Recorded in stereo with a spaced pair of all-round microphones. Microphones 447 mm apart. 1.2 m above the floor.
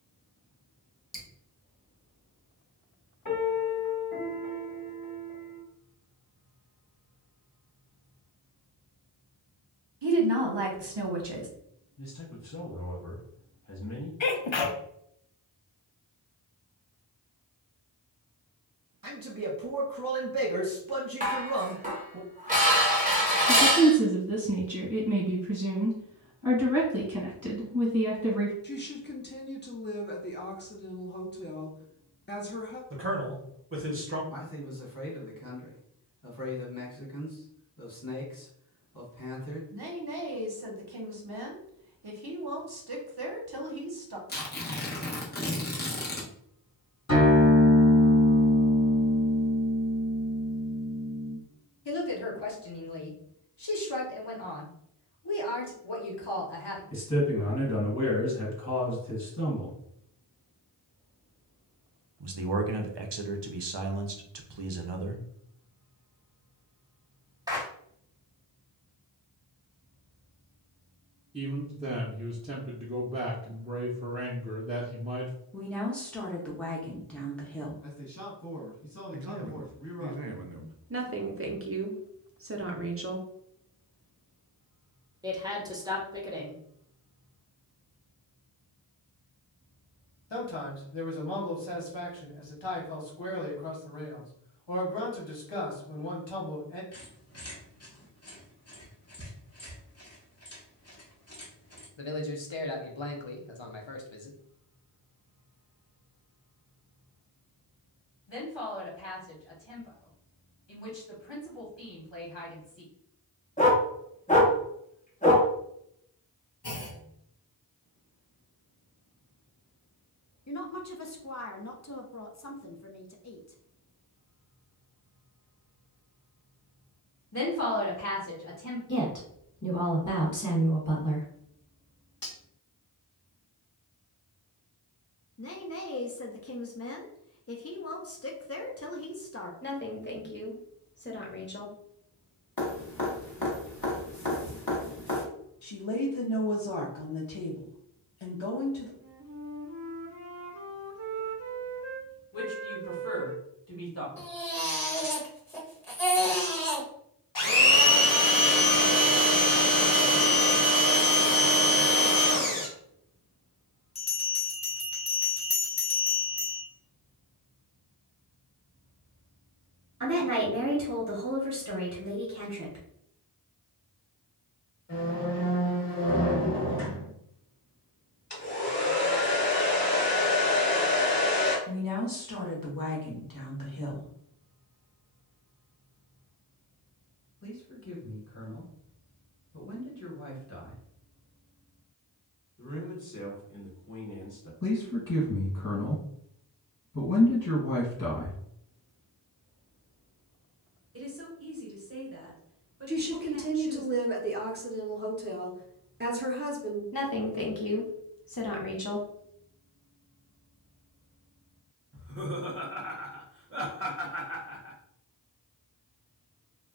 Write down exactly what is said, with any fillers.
He did not like the snow witches. This type of snow, however, has many... I'm to be a poor crawling beggar sponging the rum. Differences of this nature, it may be presumed, are directly connected with the act of rape. She should continue to live at the Occidental Hotel as her husband. The Colonel, with his strong... Martha was afraid of the country, afraid of Mexicans, of snakes, of panthers. Nay, nay, said the king's men, if he won't stick there till he's stopped. He looked at her questioningly. She shrugged and went on. We aren't what you call a happy... Stepping on it unawares had caused his stumble. Was the organ of Exeter to be silenced to please another? Even then, he was tempted to go back and brave her anger that he might... We now started the wagon down the hill. As they shot forward, he saw the gun horse rear up. Nothing, thank you, said Aunt Rachel. It had to stop picketing. Sometimes there was a mumble of satisfaction as the tie fell squarely across the rails, or a grunt of disgust when one tumbled and... The villagers stared at me blankly, as on my first visit. Then followed a passage, a tempo, in which the principal theme played hide and seek. You're not much of a squire not to have brought something for me to eat. Then followed a passage, a tempo. It knew all about Samuel Butler. Nay, nay, said the king's men, if he won't stick there till he's starved. Nothing, thank you, said Aunt Rachel. She laid the Noah's Ark on the table, and going to the... Which do you prefer to be thought? On that night, Mary told the whole of her story to Lady Cantrip. We now started the wagon down the hill. Please forgive me, Colonel, but when did your wife die? The room itself in the Queen Anne study. Please forgive me, Colonel, but when did your wife die? It is so easy to say that, but she should continue to live at the Occidental Hotel as her husband. Nothing, thank you, said Aunt Rachel.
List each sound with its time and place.
1.1 s dripping: centre (ahead or behind), 0.5 m
3.2 s a piano: 40° left (ahead or behind), 1.1 m
10.0 s a woman speaking: 65° right (ahead or behind), 0.8 m
12.0 s a man speaking: 35° left (ahead or behind), 0.6 m
14.2 s a sneeze: 75° left (ahead or behind), 0.6 m
19.0 s a man speaking: 50° right (ahead or behind), 0.9 m
21.2 s dishes clattering: 15° right (ahead or behind), 0.7 m
23.5 s a woman speaking: 40° right (ahead or behind), 1.3 m
28.6 s a woman speaking: 25° left (ahead or behind), 0.6 m
32.9 s a man speaking: 25° right (ahead or behind), 1.0 m
34.3 s a man speaking: 45° left (ahead or behind), 1.2 m
39.7 s a woman speaking: 55° right (ahead or behind), 0.8 m
44.3 s tearing paper: 20° left (ahead or behind), 0.6 m
47.1 s a guitar: 35° left (ahead or behind), 1.4 m
51.9 s a woman speaking: 60° left (ahead or behind), 0.9 m
56.9 s a man speaking: 35° left (ahead or behind), 1.3 m
62.2 s a man speaking: 65° right (ahead or behind), 0.5 m
67.5 s a clap: 10° right (ahead or behind), 1.0 m
71.3 s a man speaking: 15° right (ahead or behind), 0.6 m
75.5 s a woman speaking: 5° left (ahead or behind), 0.6 m
77.8 s a man speaking: 35° left (ahead or behind), 1.3 m
79.1 s a man speaking: 50° right (ahead or behind), 0.5 m
80.9 s a woman speaking: 30° right (ahead or behind), 0.6 m
85.2 s a woman speaking: 10° right (ahead or behind), 0.8 m
90.3 s a man speaking: 65° left (ahead or behind), 1.0 m
96.9 s a squeak: 30° left (ahead or behind), 0.9 m
102.0 s a man speaking: 75° left (ahead or behind), 0.7 m
108.3 s a woman speaking: 65° left (ahead or behind), 1.0 m
113.6 s a dog barking: 15° left (ahead or behind), 0.7 m
116.6 s a clunk: 55° left (ahead or behind), 0.7 m
120.5 s a woman speaking: 35° left (ahead or behind), 0.5 m
127.3 s a woman speaking: 35° left (ahead or behind), 0.7 m
128.9 s a woman speaking: 40° left (ahead or behind), 1.2 m
132.2 s cutlery clinking: 50° left (ahead or behind), 0.6 m
135.4 s a woman speaking: 30° left (ahead or behind), 0.6 m
139.6 s a woman speaking: 25° left (ahead or behind), 0.7 m
142.6 s dripping: 50° left (ahead or behind), 1.2 m
145.6 s a woman speaking: 80° left, 0.6 m
149.0 s a flute: 30° right (ahead or behind), 0.7 m
152.3 s a man speaking: 35° left (ahead or behind), 1.0 m
154.2 s a baby crying: 5° left (ahead or behind), 0.9 m
157.3 s a blender: 45° left (ahead or behind), 0.8 m
163.9 s a bell: 60° left (ahead or behind), 1.1 m
170.0 s a woman speaking: 40° right (ahead or behind), 0.9 m
174.9 s a squeak: 35° left (ahead or behind), 1.0 m
178.3 s a hair dryer: 25° left (ahead or behind), 1.2 m
181.7 s a woman speaking: 45° left (ahead or behind), 1.0 m
187.4 s a man speaking: 35° left (ahead or behind), 1.2 m
192.6 s a man speaking: 40° left (ahead or behind), 1.1 m
194.6 s a man speaking: 35° left (ahead or behind), 1.4 m
200.9 s a woman speaking: 30° right (ahead or behind), 1.0 m
202.9 s a woman speaking: 20° right (ahead or behind), 0.6 m
206.9 s a woman speaking: 50° left (ahead or behind), 0.8 m
211.9 s laughter: 30° right (ahead or behind), 1.0 m